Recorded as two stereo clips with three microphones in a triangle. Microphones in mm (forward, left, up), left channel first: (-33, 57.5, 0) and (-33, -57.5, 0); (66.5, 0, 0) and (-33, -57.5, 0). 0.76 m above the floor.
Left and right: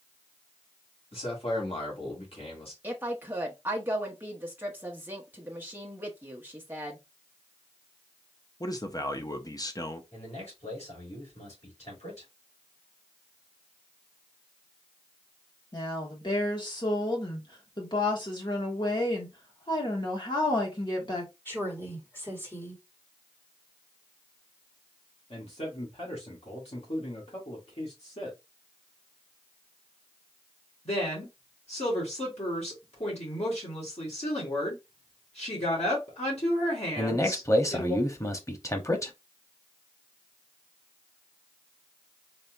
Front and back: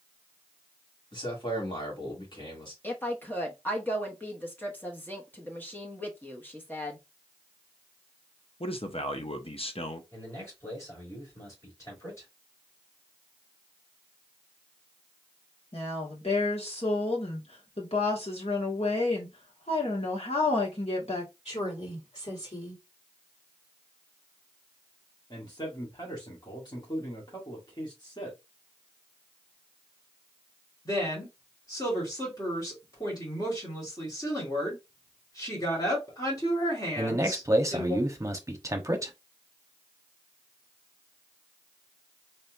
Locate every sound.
1.1 s a man speaking: 70° left, 2.5 m
2.8 s a woman speaking: 30° right, 0.9 m
8.6 s a man speaking: 40° left, 0.7 m
10.1 s a man speaking: 90° left, 3 m
15.7 s a woman speaking: 45° left, 1.9 m
21.4 s a woman speaking: 20° left, 2 m
25.3 s a man speaking: 75° left, 1.9 m
30.9 s a woman speaking: 85° left, 2.5 m
37.0 s a man speaking: 150° left, 1.0 m